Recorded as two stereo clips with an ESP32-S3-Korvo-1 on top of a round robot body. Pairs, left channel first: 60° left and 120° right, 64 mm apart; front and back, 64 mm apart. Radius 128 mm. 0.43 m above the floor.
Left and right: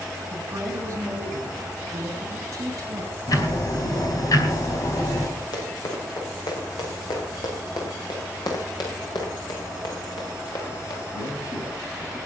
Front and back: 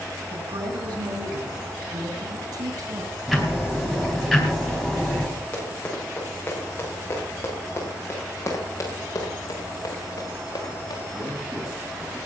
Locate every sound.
0.3 s a woman speaking: straight behind, 4.5 m; by 3.1 s 160° right, 6.5 m
3.3 s ticking: 90° left, 4 m
5.5 s running footsteps: 70° left, 6.5 m; by 11.0 s 30° left, 5 m
11.1 s a man speaking: 85° left, 7 m